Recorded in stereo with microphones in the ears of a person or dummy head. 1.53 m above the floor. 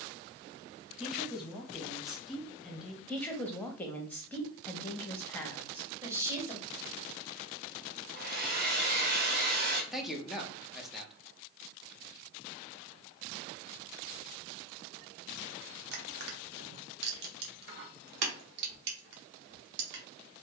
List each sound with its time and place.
1.0 s a woman speaking: 5° right (ahead or behind), 1.4 m
3.1 s a woman speaking: 10° left (ahead or behind), 0.6 m
6.0 s a woman speaking: 15° right (ahead or behind), 1.8 m
8.1 s a hair dryer: 50° right (ahead or behind), 0.7 m
9.9 s a man speaking: centre (ahead or behind), 0.6 m
15.9 s crushing: 60° right (ahead or behind), 0.9 m